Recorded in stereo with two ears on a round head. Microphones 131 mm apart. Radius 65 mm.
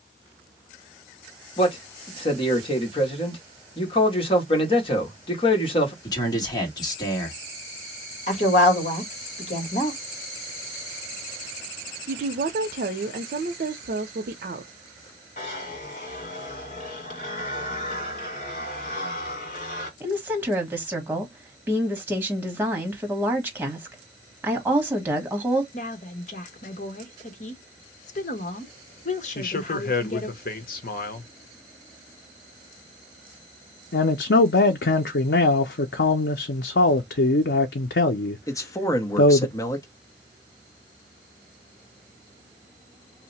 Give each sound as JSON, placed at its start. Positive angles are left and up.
{"t": 1.6, "sound": "a man speaking", "side_deg": 40, "distance_m": 1.4}
{"t": 6.0, "sound": "a man speaking", "side_deg": 25, "distance_m": 1.6}
{"t": 8.3, "sound": "a woman speaking", "side_deg": 50, "distance_m": 1.6}
{"t": 12.1, "sound": "a woman speaking", "side_deg": -65, "distance_m": 0.6}
{"t": 15.4, "sound": "a zipper", "side_deg": 60, "distance_m": 1.9}
{"t": 20.0, "sound": "a woman speaking", "side_deg": -15, "distance_m": 1.1}
{"t": 25.7, "sound": "a woman speaking", "side_deg": 55, "distance_m": 1.0}
{"t": 29.3, "sound": "a man speaking", "side_deg": 65, "distance_m": 0.8}
{"t": 33.9, "sound": "a man speaking", "side_deg": 80, "distance_m": 0.5}
{"t": 38.5, "sound": "a man speaking", "side_deg": 25, "distance_m": 0.9}